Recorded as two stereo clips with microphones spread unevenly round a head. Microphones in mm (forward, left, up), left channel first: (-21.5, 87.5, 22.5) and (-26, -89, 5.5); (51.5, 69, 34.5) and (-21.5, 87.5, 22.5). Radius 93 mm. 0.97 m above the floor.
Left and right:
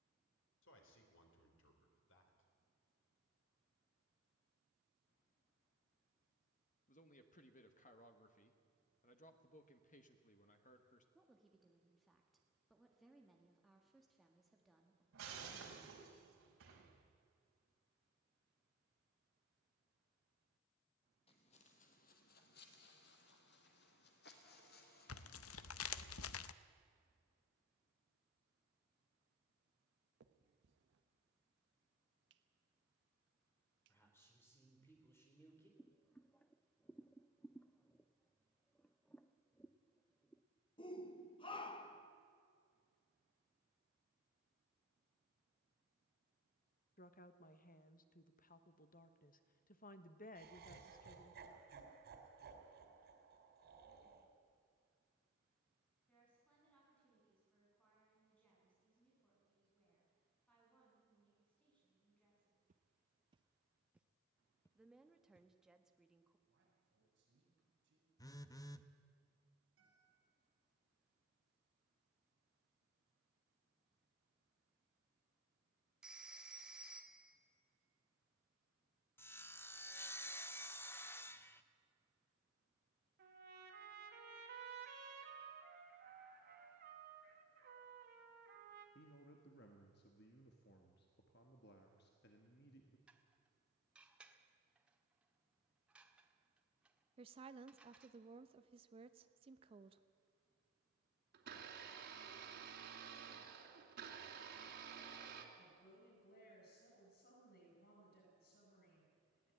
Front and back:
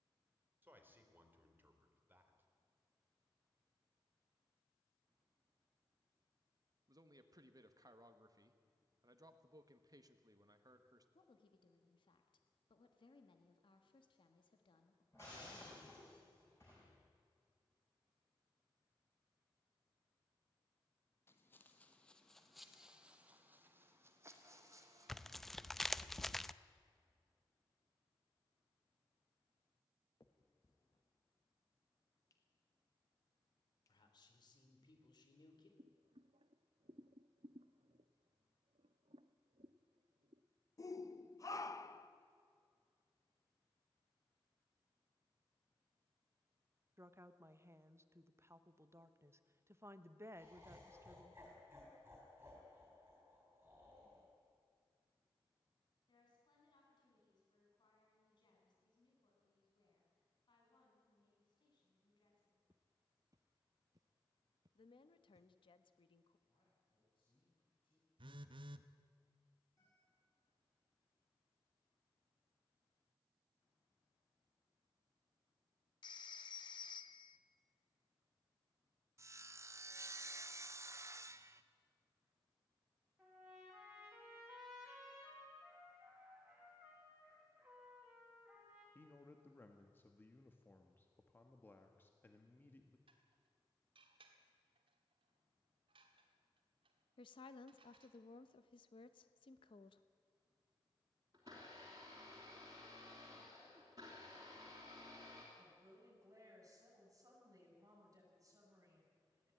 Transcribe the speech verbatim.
So I seek one to interpret that. It was only a pretty bit of chirography, and I dropped the book impatiently when I heard her... What will he be doing, in fact, but what very many of our first families have done? Perhaps she's seen people she knew keep. Struck out my hands through the palpable darkness to find the bed without disturbing it. There are splendid opportunities for acquiring the gems his Newport ladies wear by one whom he has stationed in Dresden. The man returned Jed's greeting. He noted the remnants of the uniforms upon the blacks and immediately... Her silence, after the warmth of his words, seemed cold. The brilliant glare settled suddenly upon the deck of the submarine.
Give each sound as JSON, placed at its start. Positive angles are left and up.
{"t": 0.6, "sound": "a man speaking", "azimuth_deg": 100, "distance_m": 3.5}
{"t": 6.9, "sound": "a man speaking", "azimuth_deg": 135, "distance_m": 1.3}
{"t": 11.2, "sound": "a woman speaking", "azimuth_deg": 0, "distance_m": 1.6}
{"t": 15.1, "sound": "breaking glass", "azimuth_deg": -90, "distance_m": 4.5}
{"t": 21.3, "sound": "footsteps", "azimuth_deg": 35, "distance_m": 2.0}
{"t": 25.1, "sound": "tearing paper", "azimuth_deg": 75, "distance_m": 0.6}
{"t": 30.2, "sound": "a finger snap", "azimuth_deg": -80, "distance_m": 1.1}
{"t": 33.9, "sound": "a man speaking", "azimuth_deg": 10, "distance_m": 4.0}
{"t": 35.8, "sound": "boiling", "azimuth_deg": 170, "distance_m": 0.6}
{"t": 40.8, "sound": "a shout", "azimuth_deg": 30, "distance_m": 1.3}
{"t": 47.0, "sound": "a woman speaking", "azimuth_deg": 125, "distance_m": 1.3}
{"t": 50.4, "sound": "laughter", "azimuth_deg": -115, "distance_m": 3.5}
{"t": 56.1, "sound": "a woman speaking", "azimuth_deg": 5, "distance_m": 7.5}
{"t": 62.7, "sound": "footsteps", "azimuth_deg": -120, "distance_m": 1.3}
{"t": 64.8, "sound": "a woman speaking", "azimuth_deg": -5, "distance_m": 1.2}
{"t": 66.5, "sound": "a man speaking", "azimuth_deg": -60, "distance_m": 8.0}
{"t": 68.2, "sound": "a phone buzzing", "azimuth_deg": 160, "distance_m": 0.8}
{"t": 69.8, "sound": "a guitar", "azimuth_deg": -85, "distance_m": 7.5}
{"t": 76.0, "sound": "a phone ringing", "azimuth_deg": -5, "distance_m": 0.9}
{"t": 79.2, "sound": "sawing", "azimuth_deg": 170, "distance_m": 0.8}
{"t": 83.2, "sound": "a trumpet", "azimuth_deg": -115, "distance_m": 3.0}
{"t": 89.0, "sound": "a man speaking", "azimuth_deg": 50, "distance_m": 1.6}
{"t": 93.1, "sound": "dishes clattering", "azimuth_deg": -175, "distance_m": 1.5}
{"t": 97.2, "sound": "a woman speaking", "azimuth_deg": -35, "distance_m": 0.8}
{"t": 101.3, "sound": "a blender", "azimuth_deg": -120, "distance_m": 3.0}
{"t": 105.5, "sound": "a woman speaking", "azimuth_deg": 120, "distance_m": 8.5}